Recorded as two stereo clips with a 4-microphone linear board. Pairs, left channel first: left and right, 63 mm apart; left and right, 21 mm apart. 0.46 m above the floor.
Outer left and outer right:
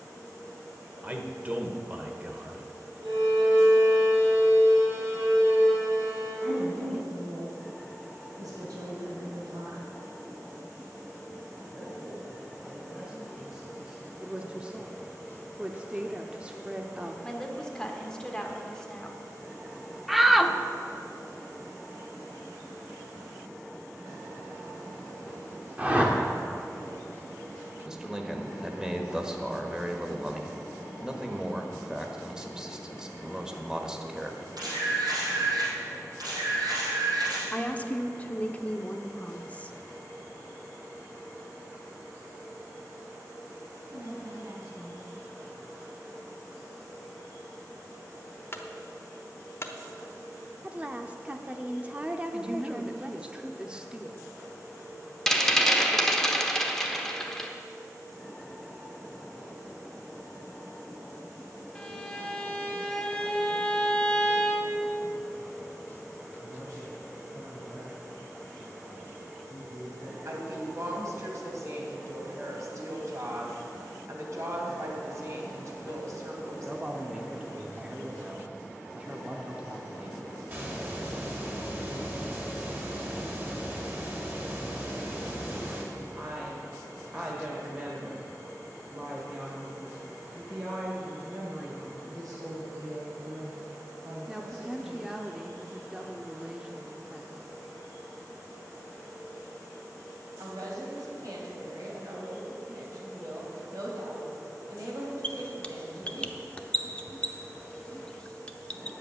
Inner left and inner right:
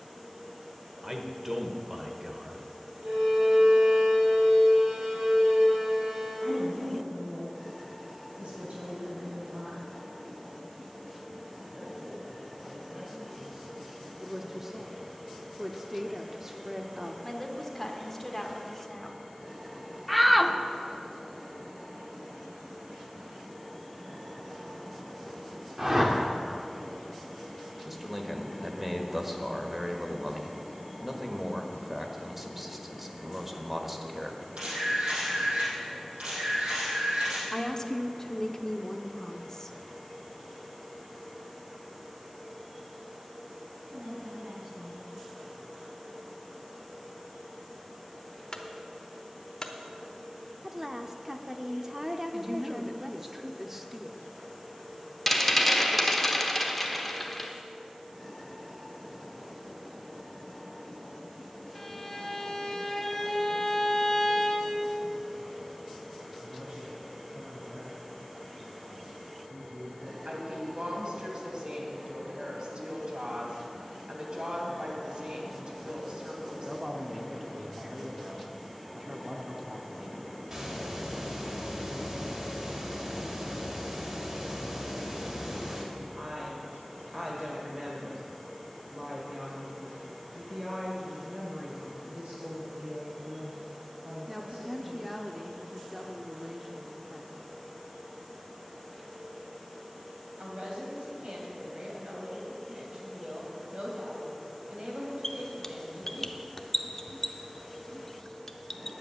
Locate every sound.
1.0 s a man speaking: 25° right (ahead or behind), 1.3 m
3.0 s a violin: 70° right (ahead or behind), 5 m
6.4 s a woman speaking: 80° right, 4 m
11.7 s a man speaking: 10° right (ahead or behind), 4.5 m
14.2 s a woman speaking: 20° right (ahead or behind), 0.7 m
17.2 s a woman speaking: 10° left (ahead or behind), 1.2 m
20.1 s a shout: 5° right (ahead or behind), 0.7 m
25.8 s a whoosh: 20° right (ahead or behind), 1.4 m
27.9 s a man speaking: 10° right (ahead or behind), 1.3 m
34.6 s a camera shutter: 80° right, 4.5 m
37.5 s a woman speaking: 20° left (ahead or behind), 0.7 m
43.9 s a woman speaking: 40° right (ahead or behind), 4 m
48.5 s a clunk: 40° left (ahead or behind), 1.0 m
50.6 s a woman speaking: 20° right (ahead or behind), 0.7 m
52.3 s a woman speaking: 15° right (ahead or behind), 0.7 m
55.3 s a rattle: 5° left (ahead or behind), 1.2 m
61.8 s a violin: 15° left (ahead or behind), 1.2 m
66.4 s a man speaking: 70° right (ahead or behind), 2 m
70.2 s a woman speaking: 50° right (ahead or behind), 3 m
76.6 s a man speaking: 20° right (ahead or behind), 1.0 m
80.5 s a hiss: 30° right (ahead or behind), 2.5 m
86.2 s a woman speaking: 35° right (ahead or behind), 1.5 m
92.0 s a woman speaking: 75° right (ahead or behind), 2.5 m
94.3 s a woman speaking: 10° right (ahead or behind), 0.8 m
100.4 s a woman speaking: 65° right (ahead or behind), 3 m
105.2 s a squeak: 20° left (ahead or behind), 0.7 m